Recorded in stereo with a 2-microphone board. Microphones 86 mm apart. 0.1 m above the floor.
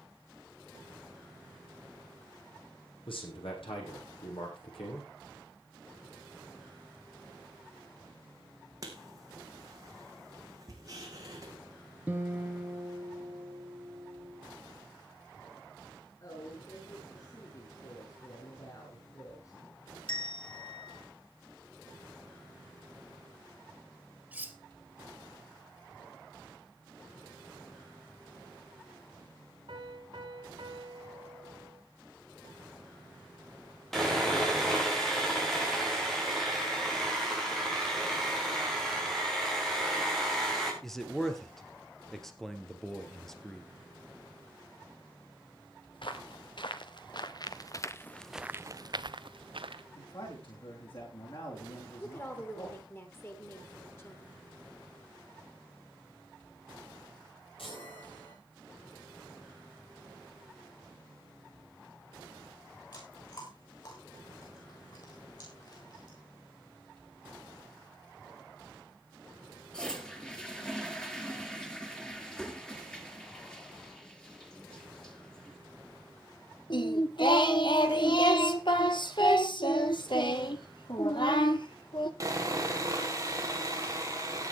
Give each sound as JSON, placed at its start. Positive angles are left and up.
{"t": 3.1, "sound": "a man speaking", "side_deg": 75, "distance_m": 5.0}
{"t": 8.8, "sound": "writing", "side_deg": -40, "distance_m": 4.5}
{"t": 12.1, "sound": "a guitar", "side_deg": -20, "distance_m": 1.5}
{"t": 16.2, "sound": "a woman speaking", "side_deg": 40, "distance_m": 5.5}
{"t": 20.1, "sound": "a bell", "side_deg": 60, "distance_m": 1.5}
{"t": 24.3, "sound": "cutlery clinking", "side_deg": -15, "distance_m": 1.3}
{"t": 29.7, "sound": "a piano", "side_deg": -60, "distance_m": 5.5}
{"t": 33.9, "sound": "sawing", "side_deg": 0, "distance_m": 6.0}
{"t": 40.8, "sound": "a man speaking", "side_deg": 5, "distance_m": 1.8}
{"t": 45.9, "sound": "footsteps", "side_deg": 65, "distance_m": 2.0}
{"t": 49.9, "sound": "a man speaking", "side_deg": 65, "distance_m": 8.0}
{"t": 52.0, "sound": "a woman speaking", "side_deg": 25, "distance_m": 3.0}
{"t": 57.6, "sound": "a chime", "side_deg": 85, "distance_m": 5.0}
{"t": 62.9, "sound": "chewing", "side_deg": 50, "distance_m": 7.0}
{"t": 69.7, "sound": "a toilet flushing", "side_deg": 10, "distance_m": 1.9}
{"t": 76.7, "sound": "singing", "side_deg": 60, "distance_m": 1.2}
{"t": 82.2, "sound": "sawing", "side_deg": -35, "distance_m": 3.0}